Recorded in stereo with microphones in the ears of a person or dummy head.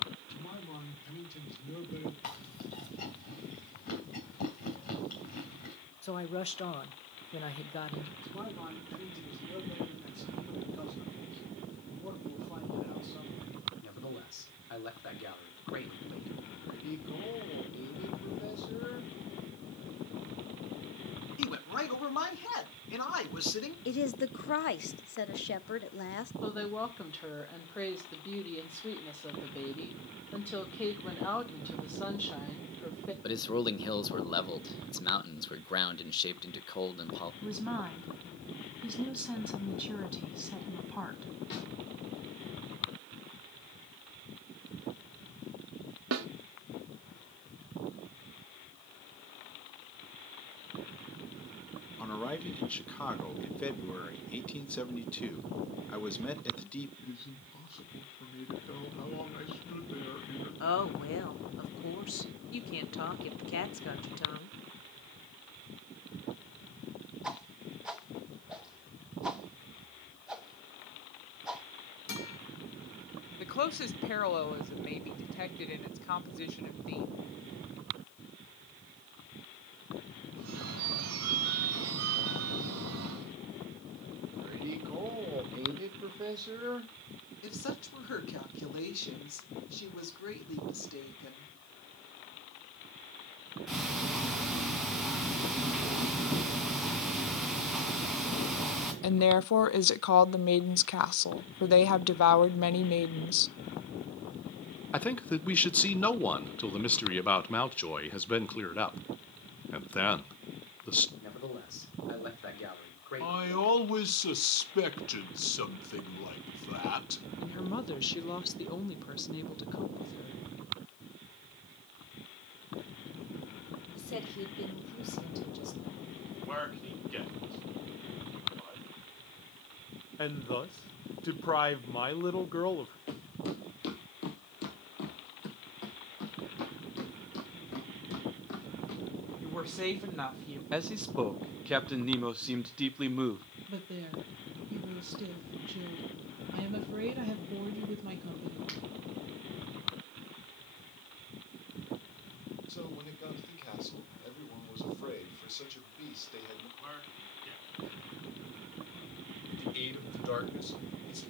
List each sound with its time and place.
0.3 s a man speaking: 55° left (ahead or behind), 2.5 m
2.2 s chewing: 45° left (ahead or behind), 3.5 m
6.0 s a man speaking: 30° left (ahead or behind), 0.6 m
8.2 s a man speaking: 5° left (ahead or behind), 3 m
13.8 s a man speaking: 85° left, 3.5 m
16.6 s a man speaking: 80° left, 2.5 m
21.4 s a man speaking: 80° left, 2.5 m
23.9 s a woman speaking: 50° left (ahead or behind), 0.7 m
26.4 s a woman speaking: 10° left (ahead or behind), 2.0 m
33.2 s a man speaking: 20° left (ahead or behind), 0.8 m
37.4 s a woman speaking: 5° left (ahead or behind), 1.7 m
41.5 s a snare drum: 55° left (ahead or behind), 4 m
46.1 s a snare drum: 75° right (ahead or behind), 1.3 m
52.0 s a man speaking: 5° left (ahead or behind), 0.9 m
57.0 s a man speaking: 30° left (ahead or behind), 1.3 m
60.6 s a woman speaking: 60° left (ahead or behind), 1.2 m
67.2 s a whoosh: 5° right (ahead or behind), 0.9 m
72.1 s a guitar: 70° left (ahead or behind), 4 m
73.4 s a woman speaking: 50° left (ahead or behind), 0.6 m
80.4 s a phone ringing: 70° right (ahead or behind), 1.0 m
84.4 s a man speaking: 15° right (ahead or behind), 1.9 m
87.4 s a woman speaking: 80° left, 2.5 m
93.7 s ticking: centre (ahead or behind), 1.9 m
99.0 s a woman speaking: 85° left, 0.6 m
104.9 s a man speaking: 5° left (ahead or behind), 0.6 m
111.2 s a man speaking: 70° left (ahead or behind), 3.5 m
113.2 s a man speaking: 80° left, 1.4 m
117.4 s a woman speaking: 20° left (ahead or behind), 0.8 m
123.9 s a woman speaking: 75° left (ahead or behind), 3.5 m
126.5 s a man speaking: 5° left (ahead or behind), 2.5 m
130.2 s a woman speaking: 25° left (ahead or behind), 0.6 m
133.1 s footsteps: 50° left (ahead or behind), 1.9 m; by 139.3 s 70° left (ahead or behind), 5 m
139.4 s a woman speaking: centre (ahead or behind), 1.9 m
140.7 s a man speaking: centre (ahead or behind), 0.6 m
143.7 s a woman speaking: 40° right (ahead or behind), 1.6 m
148.7 s a finger snap: 10° left (ahead or behind), 2.5 m
152.7 s a man speaking: 40° left (ahead or behind), 3 m
156.8 s a man speaking: 5° left (ahead or behind), 4 m
159.5 s a man speaking: 85° left, 5.5 m